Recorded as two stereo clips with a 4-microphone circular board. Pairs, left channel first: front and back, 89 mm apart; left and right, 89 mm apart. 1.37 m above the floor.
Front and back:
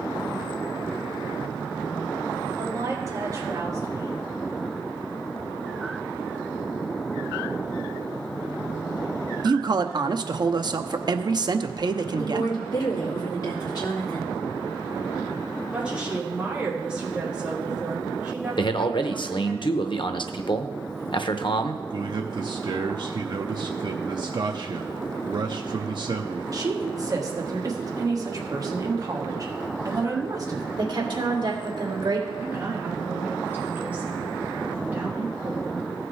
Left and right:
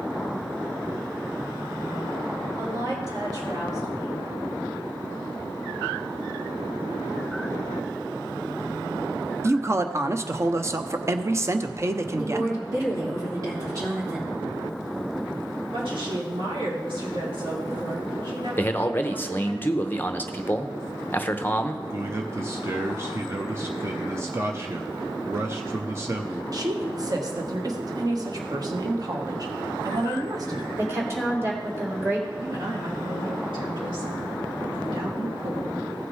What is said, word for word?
A light touch roused me. You call it honest to hold us up for every cent of pay they can get? Mourned bitterly over the death of Jonathan. Much as she admired Mister Denso before, she never... They had already slain two of the honest people. After Tom... Going up the stairs, he noticed that Nastasia rushed from the assembly. She insists that there isn't any such person in college, and that I must have... They kept her on deck with them a great... And I had no right to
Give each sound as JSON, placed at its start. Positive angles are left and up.
{"t": 2.6, "sound": "a woman speaking", "azimuth_deg": -130, "distance_m": 4.0}
{"t": 9.4, "sound": "a man speaking", "azimuth_deg": -145, "distance_m": 0.6}
{"t": 12.2, "sound": "a woman speaking", "azimuth_deg": -40, "distance_m": 2.0}
{"t": 15.7, "sound": "a woman speaking", "azimuth_deg": -100, "distance_m": 3.5}
{"t": 18.6, "sound": "a man speaking", "azimuth_deg": 20, "distance_m": 0.8}
{"t": 21.9, "sound": "a man speaking", "azimuth_deg": -150, "distance_m": 0.6}
{"t": 26.5, "sound": "a woman speaking", "azimuth_deg": -135, "distance_m": 1.3}
{"t": 30.8, "sound": "a woman speaking", "azimuth_deg": -150, "distance_m": 2.5}
{"t": 32.4, "sound": "a woman speaking", "azimuth_deg": -110, "distance_m": 2.5}